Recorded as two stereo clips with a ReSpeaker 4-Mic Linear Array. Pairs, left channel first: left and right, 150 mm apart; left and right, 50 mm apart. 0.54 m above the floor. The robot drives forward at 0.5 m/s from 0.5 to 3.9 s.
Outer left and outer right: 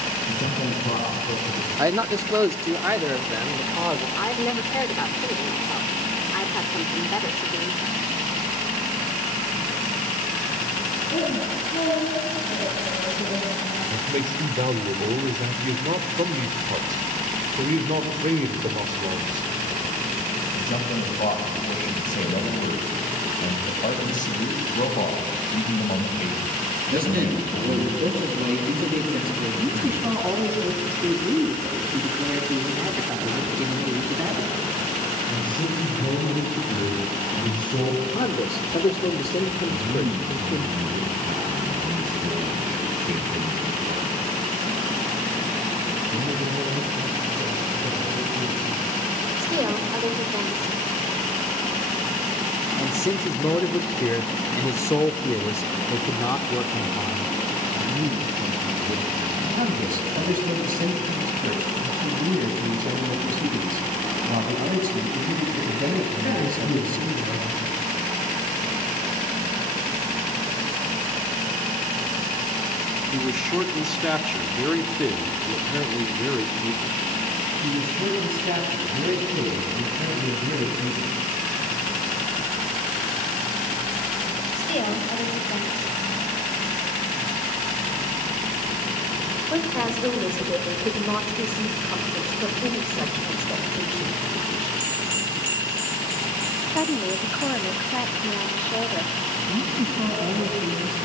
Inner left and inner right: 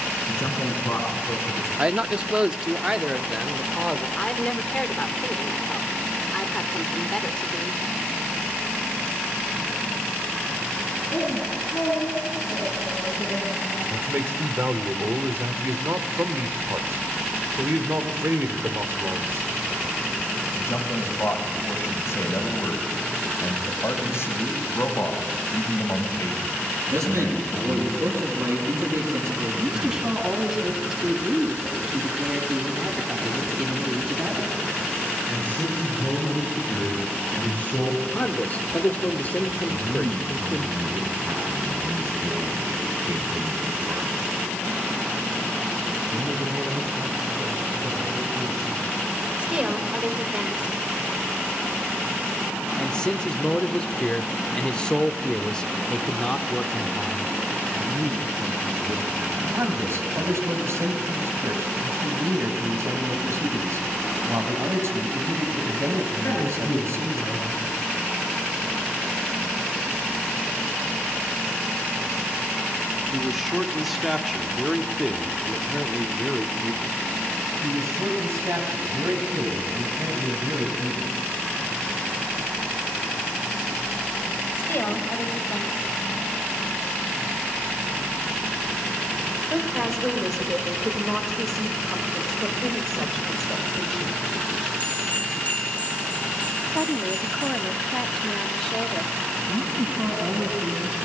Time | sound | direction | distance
0.3 | a man speaking | 55° left (ahead or behind) | 4.5 m
1.8 | a man speaking | 20° right (ahead or behind) | 0.6 m
4.2 | a woman speaking | 20° left (ahead or behind) | 1.6 m
11.1 | a woman speaking | 60° left (ahead or behind) | 7 m
13.9 | a man speaking | 55° right (ahead or behind) | 1.6 m
20.6 | a man speaking | 65° left (ahead or behind) | 4 m
26.9 | a man speaking | 80° right | 6 m
29.6 | a man speaking | 15° right (ahead or behind) | 4 m
35.3 | a man speaking | 30° left (ahead or behind) | 8.5 m
38.0 | a man speaking | 45° left (ahead or behind) | 1.3 m
39.7 | a man speaking | 70° right (ahead or behind) | 4.5 m
46.1 | a man speaking | 70° right (ahead or behind) | 6 m
49.4 | a woman speaking | 25° right (ahead or behind) | 2.5 m
52.8 | a man speaking | 20° left (ahead or behind) | 1.0 m
57.7 | a man speaking | 40° right (ahead or behind) | 4.5 m
59.4 | a man speaking | 70° right (ahead or behind) | 3.5 m
66.2 | a man speaking | 65° left (ahead or behind) | 7 m
73.1 | a man speaking | 5° right (ahead or behind) | 1.4 m
77.6 | a man speaking | 70° right (ahead or behind) | 4 m
84.6 | a woman speaking | 55° left (ahead or behind) | 3.5 m
89.5 | a woman speaking | 5° right (ahead or behind) | 2.5 m
94.8 | a bell | 35° left (ahead or behind) | 2.5 m
96.8 | a woman speaking | 15° left (ahead or behind) | 0.7 m
99.5 | a man speaking | 35° right (ahead or behind) | 5.5 m